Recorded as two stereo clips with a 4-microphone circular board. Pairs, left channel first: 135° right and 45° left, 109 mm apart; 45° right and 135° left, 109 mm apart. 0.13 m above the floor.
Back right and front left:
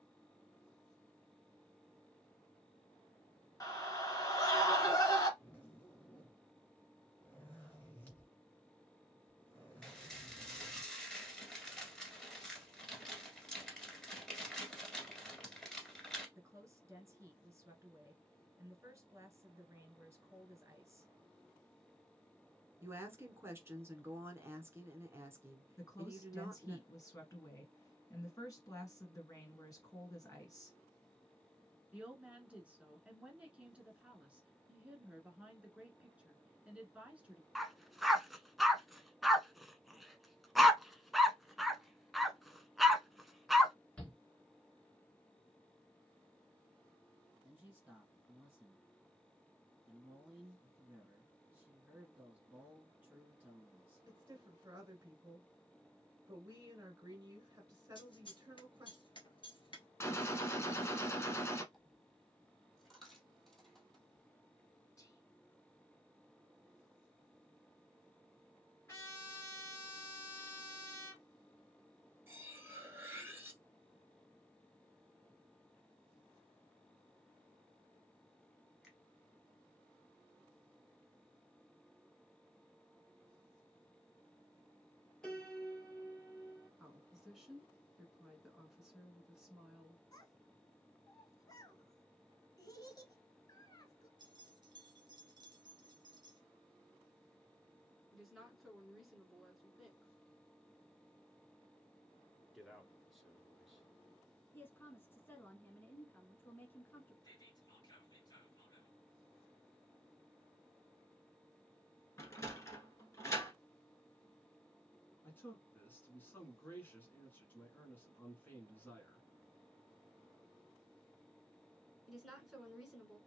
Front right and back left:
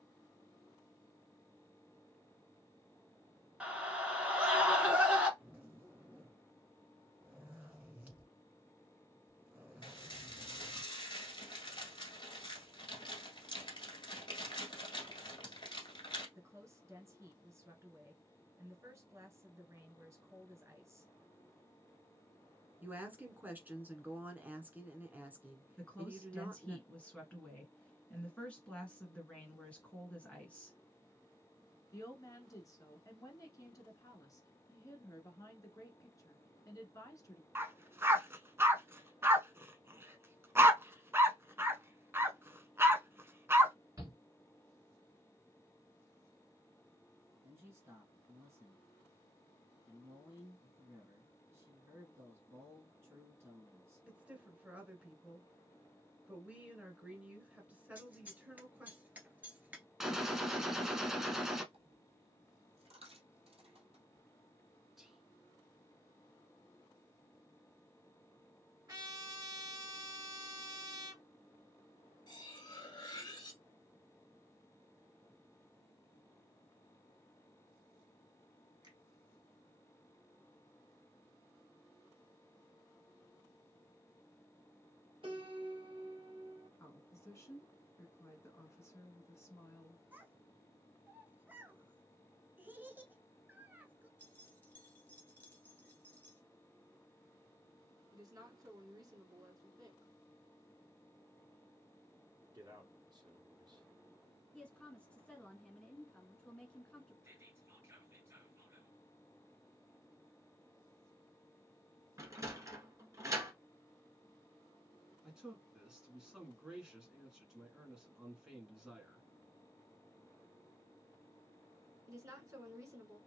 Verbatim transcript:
The close, dense heat was swept away, and the first blasts of the rain were as cold as ice. You ask him questions and go on asking and asking. The close, dense heat was swept away, and the first blasts of the rain were as cold as ice. The old man did so, and when they came to the palace, he hid her behind the great picture, and advised her to... Then she stopped and listened, and rolling the river, she heard those bold, true tones. It's different for other people, but we in our green youth have to settle the eternal question. Opposition, replied the officer with a smile. It is not so unreasonable as you think. Get out, Sir Lewis. He has promised to settle on him an income which will make him comfortable. Did it not go fit, oh, madam? I took this to be some gracious answer to my earnest and unfeigned desire. It is not so unreasonable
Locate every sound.
3.6 s a scream: 155° right, 1.5 m
5.4 s a zipper: straight behind, 1.7 m
9.8 s dishes clattering: 55° right, 1.5 m
16.4 s a woman speaking: 90° left, 1.4 m
22.8 s a woman speaking: 80° left, 1.1 m
25.8 s a woman speaking: 115° right, 1.9 m
31.9 s a woman speaking: 25° right, 1.4 m
37.5 s a dog barking: 130° left, 0.6 m
44.0 s a shout: 155° left, 2 m
47.4 s a man speaking: 100° left, 1.9 m
54.1 s a woman speaking: 65° left, 1.3 m
58.0 s scissors: 155° right, 0.9 m
60.0 s a gunshot: 145° right, 0.7 m
61.7 s a dropped coin: 140° left, 1.2 m
65.0 s whispering: 140° right, 1.2 m
68.9 s a trumpet: 170° left, 2.5 m
72.3 s cutlery clinking: 15° right, 1.3 m
78.8 s a finger snap: 130° left, 2 m
85.2 s a piano: 140° left, 1.6 m
86.8 s a woman speaking: 40° right, 1.1 m
90.1 s a child speaking: 160° right, 0.8 m
94.2 s keys jangling: 20° left, 1.6 m
98.1 s a woman speaking: 135° left, 1.8 m
102.5 s a man speaking: 135° left, 1.6 m
104.5 s a woman speaking: 110° right, 1.1 m
107.2 s whispering: 175° right, 2.5 m
112.2 s a sliding door: 175° left, 1.1 m
115.2 s a man speaking: 155° right, 1.4 m
122.1 s a woman speaking: 125° left, 1.8 m